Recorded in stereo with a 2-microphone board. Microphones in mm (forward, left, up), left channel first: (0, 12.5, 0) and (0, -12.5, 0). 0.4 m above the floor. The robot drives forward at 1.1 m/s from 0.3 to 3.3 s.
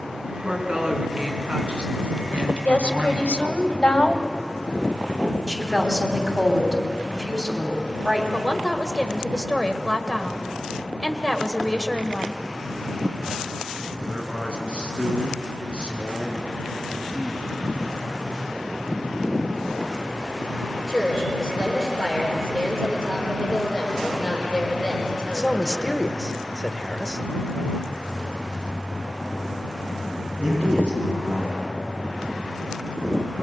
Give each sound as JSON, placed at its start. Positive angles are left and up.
{"t": 0.3, "sound": "a woman speaking", "side_deg": -35, "distance_m": 4.5}
{"t": 2.6, "sound": "a woman speaking", "side_deg": 60, "distance_m": 1.9}
{"t": 5.5, "sound": "a woman speaking", "side_deg": -25, "distance_m": 3.0}
{"t": 8.3, "sound": "a woman speaking", "side_deg": 5, "distance_m": 1.8}
{"t": 14.0, "sound": "a man speaking", "side_deg": -40, "distance_m": 4.0}
{"t": 20.8, "sound": "a woman speaking", "side_deg": 5, "distance_m": 8.5}
{"t": 25.3, "sound": "a man speaking", "side_deg": 20, "distance_m": 0.9}
{"t": 30.4, "sound": "a man speaking", "side_deg": -80, "distance_m": 9.5}